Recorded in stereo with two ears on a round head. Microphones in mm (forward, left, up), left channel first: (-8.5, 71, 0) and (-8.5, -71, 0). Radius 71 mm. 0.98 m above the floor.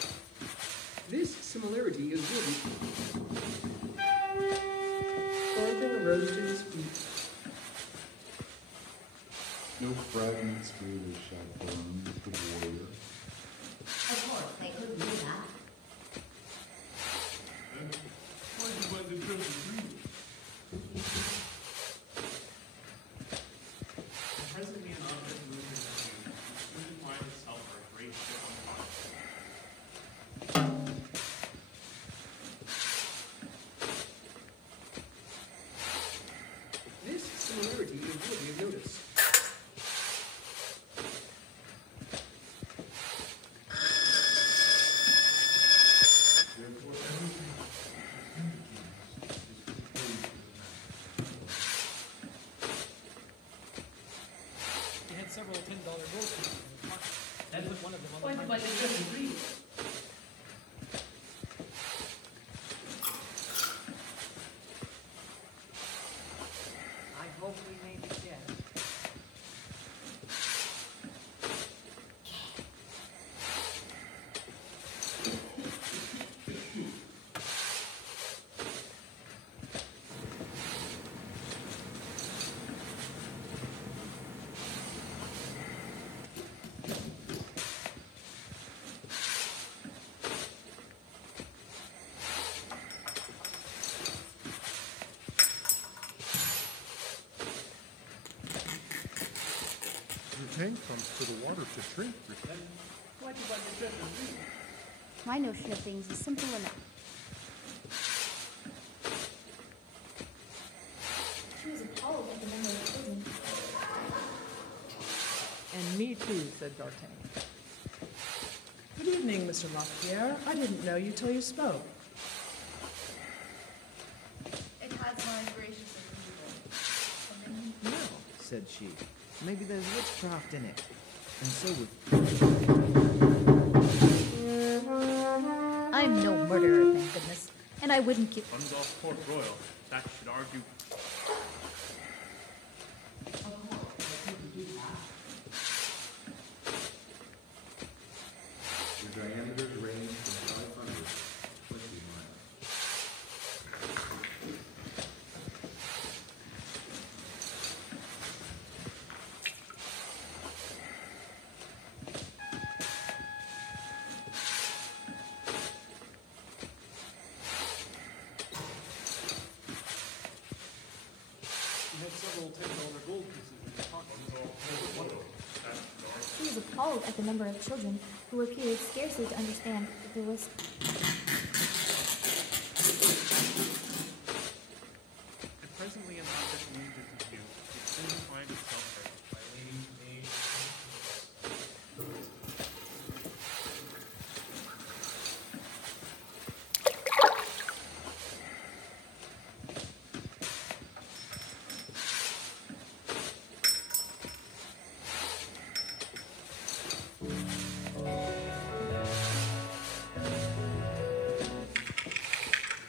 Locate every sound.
1.1 s a man speaking: 70° right (ahead or behind), 1.7 m
2.6 s knocking: 80° left, 7 m
4.0 s a flute: centre (ahead or behind), 5 m
5.5 s a woman speaking: 10° left (ahead or behind), 3 m
9.8 s a man speaking: 50° right (ahead or behind), 1.9 m
14.1 s a woman speaking: 90° left, 6 m
17.7 s a man speaking: 45° left (ahead or behind), 7.5 m
20.7 s knocking: 20° left (ahead or behind), 2.5 m
24.4 s a man speaking: 50° left (ahead or behind), 8.5 m
30.6 s a snare drum: 5° left (ahead or behind), 0.9 m
37.0 s a man speaking: 55° right (ahead or behind), 2.5 m
39.2 s a camera shutter: 60° left (ahead or behind), 1.9 m
43.7 s a violin: 25° left (ahead or behind), 0.7 m
46.5 s a man speaking: 70° left (ahead or behind), 7 m
51.2 s a thud: 35° left (ahead or behind), 1.2 m
55.1 s a man speaking: 35° left (ahead or behind), 1.4 m
57.5 s a man speaking: 60° left (ahead or behind), 6.5 m
63.0 s chewing: 30° left (ahead or behind), 6 m
67.1 s a man speaking: centre (ahead or behind), 3 m
72.2 s whispering: 40° left (ahead or behind), 7 m
75.2 s a cough: 60° left (ahead or behind), 9 m
77.3 s a clap: centre (ahead or behind), 3 m
80.1 s a hiss: 15° right (ahead or behind), 1.6 m
86.4 s a squeak: 85° left, 7.5 m
92.7 s a doorbell: 15° left (ahead or behind), 1.0 m
96.3 s a dropped coin: 35° left (ahead or behind), 5 m
98.2 s tearing paper: 15° left (ahead or behind), 1.2 m
100.3 s a man speaking: 65° right (ahead or behind), 0.5 m
102.5 s a man speaking: 35° right (ahead or behind), 2.5 m
105.2 s a woman speaking: 15° right (ahead or behind), 0.7 m
111.6 s a woman speaking: 45° left (ahead or behind), 4 m
113.3 s laughter: 55° left (ahead or behind), 5.5 m
115.7 s a woman speaking: 10° right (ahead or behind), 0.5 m
119.0 s a woman speaking: 50° left (ahead or behind), 1.0 m
124.8 s a woman speaking: 75° left (ahead or behind), 2.5 m
127.8 s a man speaking: 50° left (ahead or behind), 0.6 m
132.1 s hammering: 30° right (ahead or behind), 3 m
134.3 s a flute: 15° right (ahead or behind), 3.5 m
135.9 s a woman speaking: 15° left (ahead or behind), 0.6 m
138.5 s a man speaking: 60° left (ahead or behind), 1.3 m
140.8 s a splash: 65° left (ahead or behind), 5.5 m
143.4 s a woman speaking: 40° left (ahead or behind), 7.5 m
149.0 s a man speaking: 75° left (ahead or behind), 3 m
153.6 s footsteps: 70° left (ahead or behind), 4.5 m; by 159.2 s 80° left, 8.5 m
159.4 s a splash: 15° right (ahead or behind), 0.6 m
162.4 s a trumpet: 65° left (ahead or behind), 8.5 m
168.5 s a gunshot: 5° left (ahead or behind), 5 m
171.9 s a man speaking: 25° left (ahead or behind), 2 m
174.1 s a man speaking: 75° left (ahead or behind), 6 m
176.3 s a woman speaking: 15° left (ahead or behind), 1.2 m
180.6 s tearing paper: 30° left (ahead or behind), 3.5 m
185.6 s a man speaking: 60° right (ahead or behind), 1.1 m
189.3 s a man speaking: 15° right (ahead or behind), 4.5 m
191.9 s a toilet flushing: 20° right (ahead or behind), 4 m
196.7 s a splash: 10° left (ahead or behind), 0.6 m
201.0 s a doorbell: 60° right (ahead or behind), 2.5 m
207.2 s a piano: 20° left (ahead or behind), 3 m
211.8 s typing on a keyboard: 55° right (ahead or behind), 2 m